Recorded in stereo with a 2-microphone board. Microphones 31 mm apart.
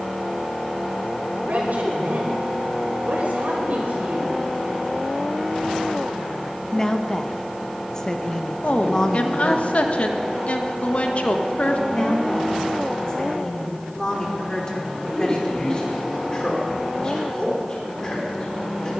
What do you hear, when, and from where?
1.4 s a man speaking: 65° right (ahead or behind), 3 m
6.7 s a woman speaking: 20° left (ahead or behind), 1.0 m
8.6 s a woman speaking: 50° left (ahead or behind), 1.3 m
11.9 s a woman speaking: 25° left (ahead or behind), 3 m
15.1 s a man speaking: 25° left (ahead or behind), 4 m